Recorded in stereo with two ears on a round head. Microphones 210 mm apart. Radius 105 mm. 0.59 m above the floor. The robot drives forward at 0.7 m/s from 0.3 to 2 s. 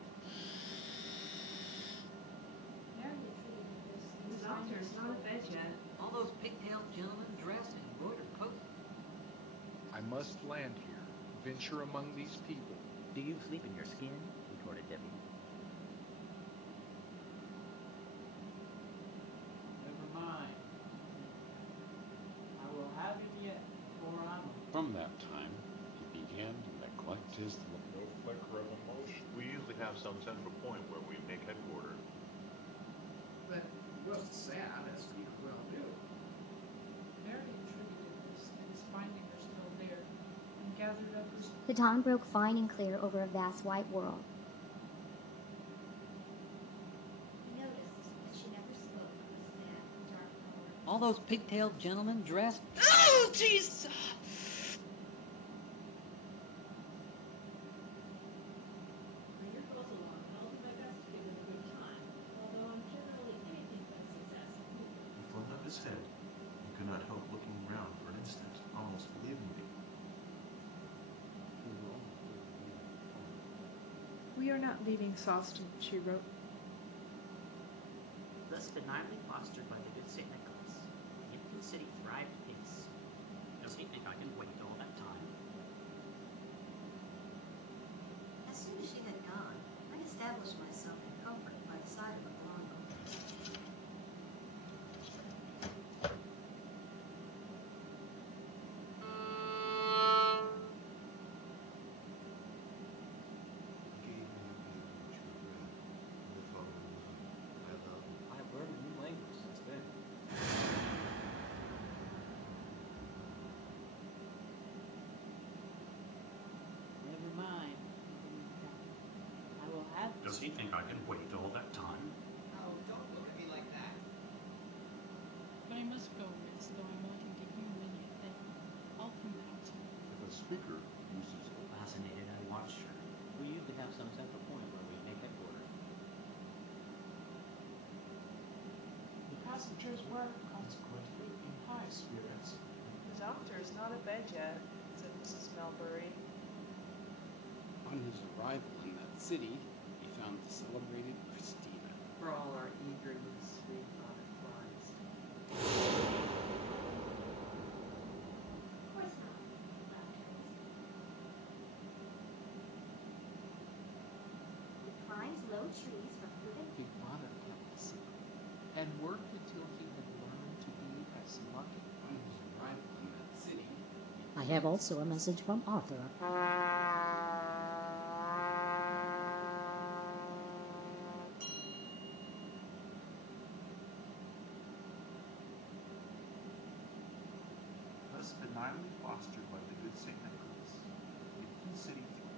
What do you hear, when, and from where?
3.0 s a woman speaking: 5° right (ahead or behind), 4 m
4.3 s a woman speaking: 35° right (ahead or behind), 8.5 m
6.0 s a man speaking: 70° right (ahead or behind), 3 m
9.9 s a man speaking: centre (ahead or behind), 0.8 m
13.2 s a man speaking: 10° left (ahead or behind), 0.5 m
19.7 s a woman speaking: 15° right (ahead or behind), 6 m
24.7 s a man speaking: 25° right (ahead or behind), 1.0 m
27.9 s a man speaking: 35° left (ahead or behind), 2.5 m
29.3 s a man speaking: 5° left (ahead or behind), 2.5 m
33.5 s a man speaking: 65° right (ahead or behind), 6.5 m
37.2 s a woman speaking: 40° right (ahead or behind), 4.5 m
41.7 s a woman speaking: 15° left (ahead or behind), 0.6 m
47.5 s a woman speaking: 35° right (ahead or behind), 8.5 m
50.9 s a man speaking: 30° left (ahead or behind), 0.7 m
52.7 s a shout: 35° left (ahead or behind), 0.7 m
59.4 s a woman speaking: 40° right (ahead or behind), 6.5 m
65.2 s a man speaking: 75° right (ahead or behind), 4 m
71.6 s a man speaking: 30° right (ahead or behind), 1.3 m
74.4 s a woman speaking: 50° left (ahead or behind), 1.2 m
78.5 s a man speaking: 65° right (ahead or behind), 2 m
83.6 s a man speaking: 60° right (ahead or behind), 1.8 m
88.5 s a woman speaking: 65° right (ahead or behind), 4.5 m
92.9 s a drawer: 25° left (ahead or behind), 1.3 m
99.0 s a violin: 80° right, 5 m
103.9 s a man speaking: 65° right (ahead or behind), 3 m
108.3 s a man speaking: 10° left (ahead or behind), 2.5 m
110.3 s a whoosh: 50° right (ahead or behind), 1.7 m
117.0 s a woman speaking: 30° right (ahead or behind), 0.6 m
120.2 s a man speaking: 75° right (ahead or behind), 3.5 m
122.5 s a man speaking: 65° right (ahead or behind), 8 m
125.7 s a woman speaking: 30° right (ahead or behind), 1.0 m
130.1 s a man speaking: 20° right (ahead or behind), 0.9 m
131.7 s a man speaking: 75° right (ahead or behind), 4 m
133.4 s a man speaking: 20° left (ahead or behind), 1.2 m
139.3 s a woman speaking: 20° right (ahead or behind), 5 m
143.1 s a woman speaking: 10° left (ahead or behind), 3 m
147.8 s a man speaking: 25° left (ahead or behind), 1.1 m
152.2 s a woman speaking: 10° left (ahead or behind), 6 m
155.5 s a whoosh: 25° right (ahead or behind), 1.1 m
158.7 s a woman speaking: 85° right, 7.5 m
164.8 s a woman speaking: 10° left (ahead or behind), 5.5 m
166.8 s a woman speaking: 20° left (ahead or behind), 1.2 m
172.0 s a man speaking: 60° right (ahead or behind), 7.5 m
174.4 s a man speaking: 15° right (ahead or behind), 0.6 m
176.2 s a trumpet: 15° left (ahead or behind), 0.7 m
181.4 s a bell: 55° right (ahead or behind), 10 m
188.1 s a man speaking: 15° right (ahead or behind), 3 m